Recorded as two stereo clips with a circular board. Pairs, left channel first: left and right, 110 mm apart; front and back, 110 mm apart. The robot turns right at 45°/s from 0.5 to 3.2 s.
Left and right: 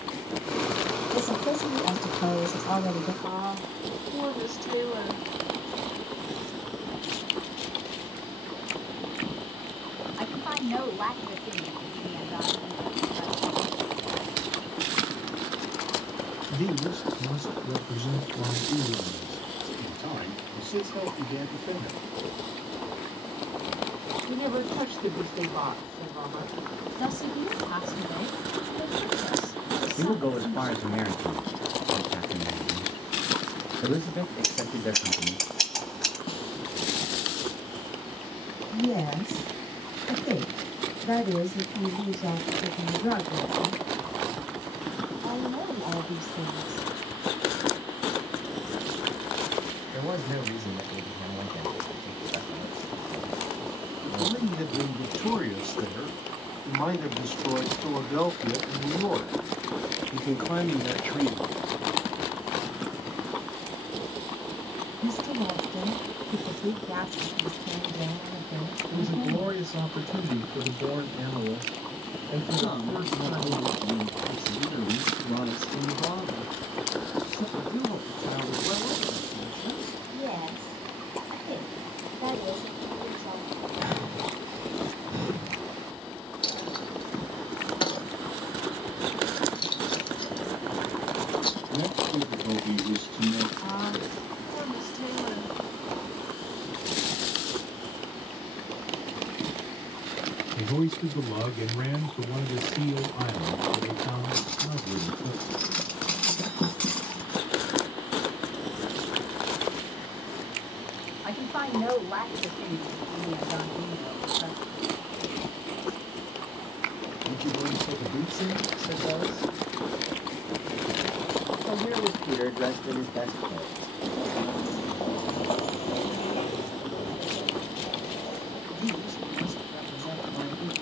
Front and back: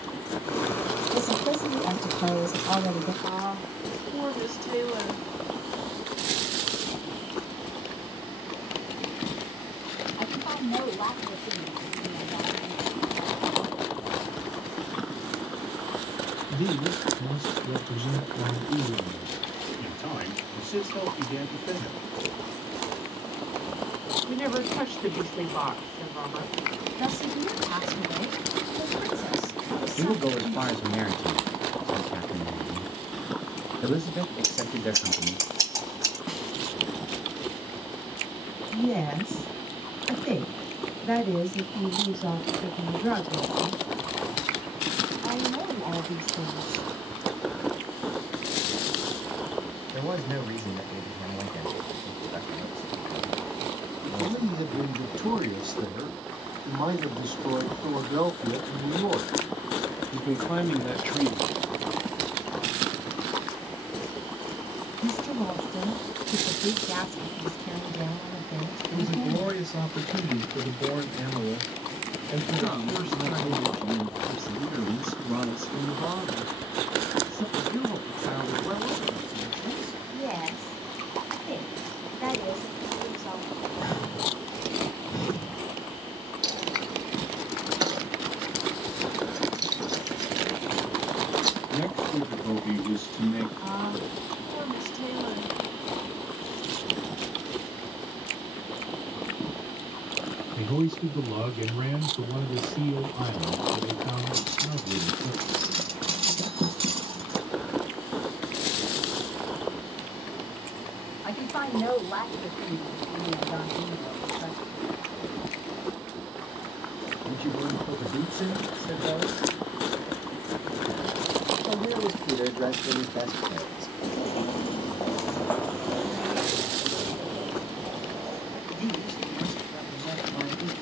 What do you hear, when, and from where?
1.1 s a woman speaking: 35° left, 1.7 m; by 3.1 s 125° left, 1.7 m
3.2 s a woman speaking: 130° right, 1.4 m
10.2 s a woman speaking: 10° right, 1.5 m
16.5 s a man speaking: 150° left, 2.5 m
19.8 s a man speaking: 75° right, 2 m
24.3 s a woman speaking: 85° right, 1.8 m
27.0 s a woman speaking: 130° left, 2.5 m
30.0 s a man speaking: 80° left, 1.0 m
34.4 s scissors: 175° left, 1.3 m
36.3 s a snare drum: 95° left, 0.8 m
38.7 s a woman speaking: 80° left, 1.8 m
45.2 s a woman speaking: 115° right, 1.4 m
49.9 s a man speaking: 125° right, 1.6 m
54.0 s a man speaking: 170° left, 1.5 m
60.1 s a man speaking: 55° left, 1.0 m
65.0 s a woman speaking: 85° right, 1.1 m
68.9 s a man speaking: 95° right, 1.3 m
72.6 s a woman speaking: 110° left, 2 m
77.5 s a man speaking: 105° left, 2.5 m
80.1 s a woman speaking: 90° right, 2.0 m
83.8 s breathing: 30° right, 1.7 m
86.4 s a dropped coin: 130° left, 0.9 m
91.7 s a man speaking: 75° right, 1.6 m
93.6 s a woman speaking: 130° left, 2.5 m
100.5 s a man speaking: 140° left, 2 m
104.3 s cutlery clinking: 165° left, 1.1 m
111.2 s a woman speaking: 30° right, 1.4 m
117.2 s a man speaking: 120° left, 1.4 m
121.7 s a man speaking: 160° left, 1.3 m
124.0 s footsteps: straight ahead, 0.7 m; by 128.6 s 115° left, 1.9 m
128.7 s a man speaking: 75° left, 1.0 m